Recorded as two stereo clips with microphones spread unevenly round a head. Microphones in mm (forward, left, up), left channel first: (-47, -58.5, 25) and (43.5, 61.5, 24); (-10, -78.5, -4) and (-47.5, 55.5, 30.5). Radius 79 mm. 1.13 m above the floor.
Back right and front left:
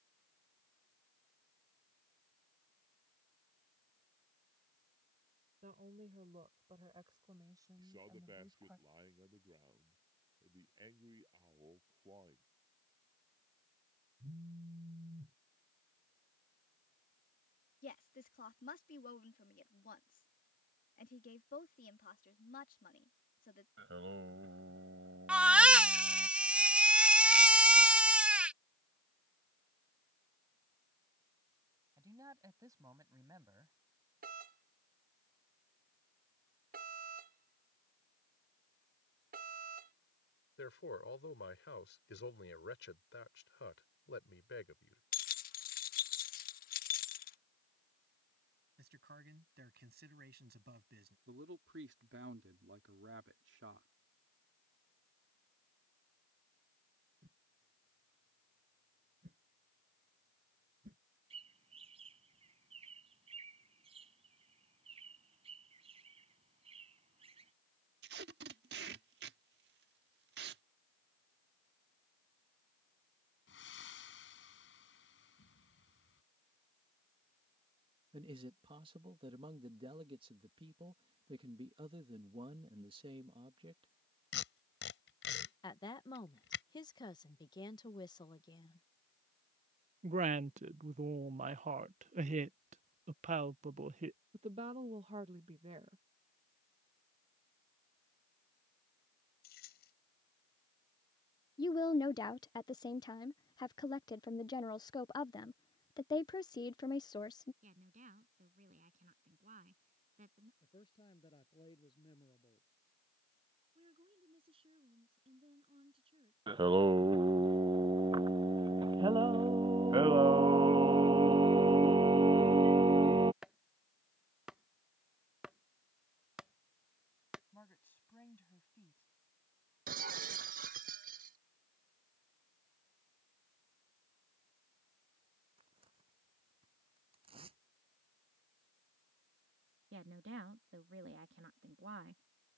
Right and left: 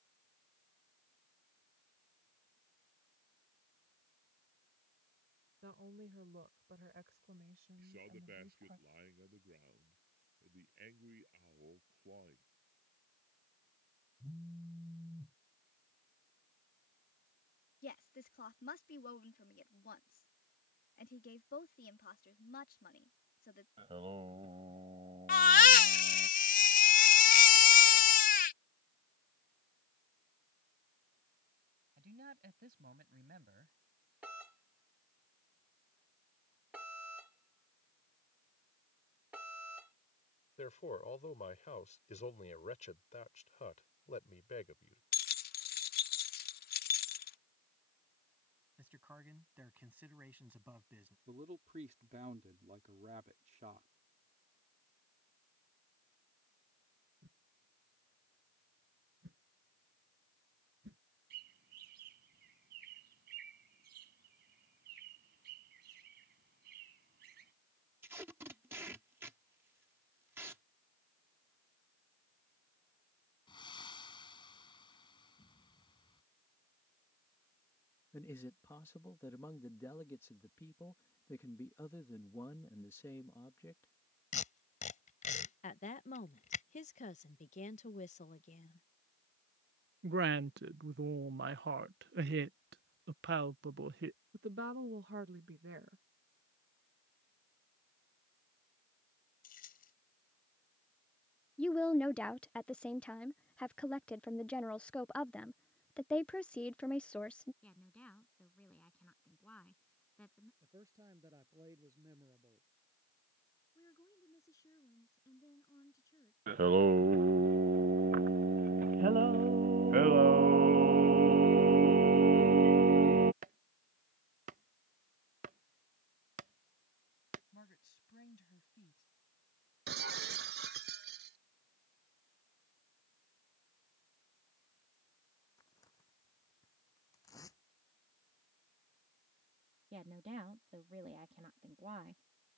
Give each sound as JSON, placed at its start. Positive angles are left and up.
{"t": 5.6, "sound": "a woman speaking", "azimuth_deg": 95}
{"t": 7.8, "sound": "a man speaking", "azimuth_deg": 120}
{"t": 14.2, "sound": "a phone buzzing", "azimuth_deg": 25}
{"t": 17.8, "sound": "a woman speaking", "azimuth_deg": -90}
{"t": 23.8, "sound": "singing", "azimuth_deg": 45}
{"t": 25.3, "sound": "a baby crying", "azimuth_deg": -30}
{"t": 32.0, "sound": "a man speaking", "azimuth_deg": 125}
{"t": 34.2, "sound": "a doorbell", "azimuth_deg": 20}
{"t": 40.6, "sound": "a man speaking", "azimuth_deg": -115}
{"t": 45.1, "sound": "keys jangling", "azimuth_deg": -95}
{"t": 48.8, "sound": "a man speaking", "azimuth_deg": 25}
{"t": 51.3, "sound": "a man speaking", "azimuth_deg": 55}
{"t": 57.2, "sound": "a whoosh", "azimuth_deg": 85}
{"t": 61.3, "sound": "a bird", "azimuth_deg": 105}
{"t": 68.0, "sound": "tape being pulled", "azimuth_deg": 35}
{"t": 73.5, "sound": "breathing", "azimuth_deg": -135}
{"t": 78.1, "sound": "a man speaking", "azimuth_deg": -5}
{"t": 84.3, "sound": "tape being pulled", "azimuth_deg": -115}
{"t": 85.6, "sound": "a woman speaking", "azimuth_deg": -65}
{"t": 90.0, "sound": "a woman speaking", "azimuth_deg": 90}
{"t": 94.3, "sound": "a woman speaking", "azimuth_deg": 100}
{"t": 99.4, "sound": "keys jangling", "azimuth_deg": -100}
{"t": 101.6, "sound": "a woman speaking", "azimuth_deg": -110}
{"t": 107.6, "sound": "a woman speaking", "azimuth_deg": 10}
{"t": 110.6, "sound": "a man speaking", "azimuth_deg": 170}
{"t": 113.8, "sound": "a woman speaking", "azimuth_deg": -5}
{"t": 116.5, "sound": "singing", "azimuth_deg": 95}
{"t": 123.4, "sound": "chopping", "azimuth_deg": 140}
{"t": 127.5, "sound": "a woman speaking", "azimuth_deg": -50}
{"t": 129.9, "sound": "breaking glass", "azimuth_deg": 90}
{"t": 135.6, "sound": "tearing paper", "azimuth_deg": -5}
{"t": 139.9, "sound": "a woman speaking", "azimuth_deg": 50}